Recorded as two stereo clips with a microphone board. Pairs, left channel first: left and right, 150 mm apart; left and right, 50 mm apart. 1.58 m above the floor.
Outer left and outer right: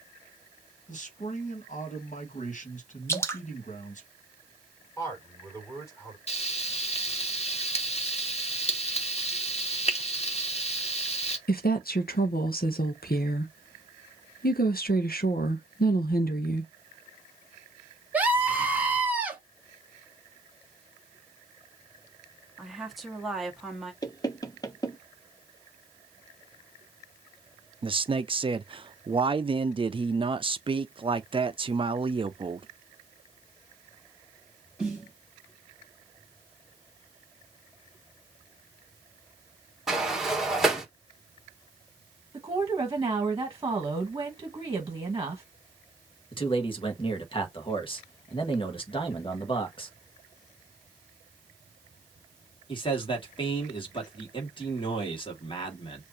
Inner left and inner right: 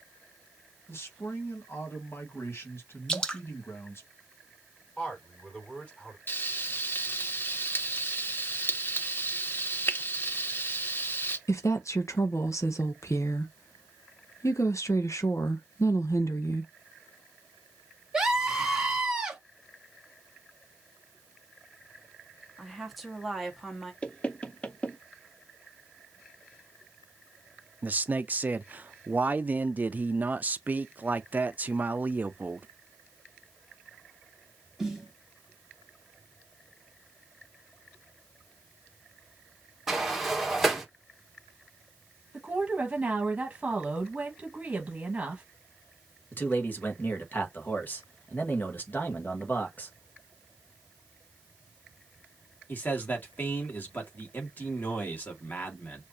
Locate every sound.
0.9 s a man speaking: 55° left (ahead or behind), 1.9 m
3.1 s dripping: 15° left (ahead or behind), 0.8 m
5.0 s a man speaking: 20° left (ahead or behind), 4.5 m
6.3 s frying: 45° left (ahead or behind), 0.8 m
11.5 s a woman speaking: 80° left, 0.7 m
18.1 s a scream: 10° right (ahead or behind), 0.9 m
22.6 s a woman speaking: centre (ahead or behind), 1.2 m
24.0 s knocking: 25° left (ahead or behind), 0.6 m
27.8 s a man speaking: 35° right (ahead or behind), 0.5 m
34.8 s a snare drum: centre (ahead or behind), 4 m
39.9 s a sliding door: 5° right (ahead or behind), 1.4 m
42.3 s a woman speaking: 20° right (ahead or behind), 1.5 m
46.3 s a man speaking: 35° left (ahead or behind), 1.3 m
52.7 s a man speaking: 35° left (ahead or behind), 1.9 m